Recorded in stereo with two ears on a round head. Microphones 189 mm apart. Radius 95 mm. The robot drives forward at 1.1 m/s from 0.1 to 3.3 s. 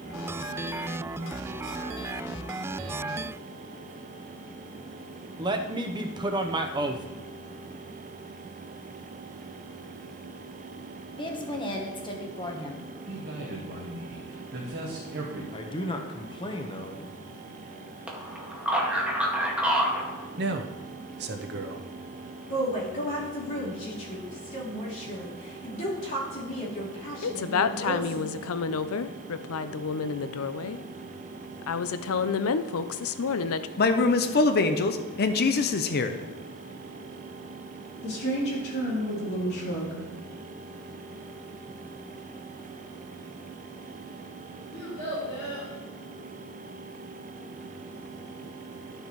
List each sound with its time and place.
5.4 s a man speaking: 20° right (ahead or behind), 0.7 m
11.2 s a woman speaking: 25° left (ahead or behind), 1.1 m
13.1 s a man speaking: 50° right (ahead or behind), 1.5 m
15.5 s a man speaking: 25° left (ahead or behind), 1.0 m
18.1 s a man speaking: 5° right (ahead or behind), 1.7 m
20.4 s a man speaking: 50° right (ahead or behind), 0.8 m
22.5 s a woman speaking: 40° left (ahead or behind), 3.5 m
27.2 s a woman speaking: 70° left (ahead or behind), 0.5 m
33.8 s a man speaking: 50° left (ahead or behind), 0.6 m
38.0 s a woman speaking: 55° left (ahead or behind), 3 m
44.7 s a child speaking: 30° left (ahead or behind), 3.5 m